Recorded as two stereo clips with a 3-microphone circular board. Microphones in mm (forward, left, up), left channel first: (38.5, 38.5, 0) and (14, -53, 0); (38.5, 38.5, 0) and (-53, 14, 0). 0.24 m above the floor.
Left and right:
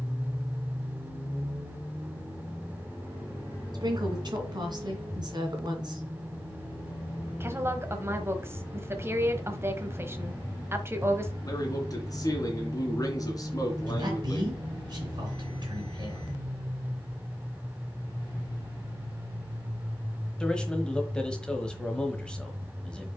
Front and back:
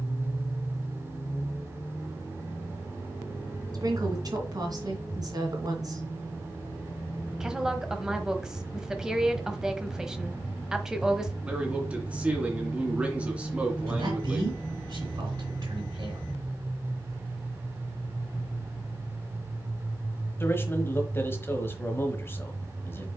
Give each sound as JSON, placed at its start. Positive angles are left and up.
{"t": 3.7, "sound": "a woman speaking", "azimuth_deg": -130, "distance_m": 2.0}
{"t": 7.4, "sound": "a woman speaking", "azimuth_deg": -90, "distance_m": 1.0}
{"t": 11.4, "sound": "a man speaking", "azimuth_deg": 120, "distance_m": 2.5}
{"t": 13.9, "sound": "a man speaking", "azimuth_deg": -130, "distance_m": 3.0}
{"t": 20.4, "sound": "a man speaking", "azimuth_deg": 10, "distance_m": 1.2}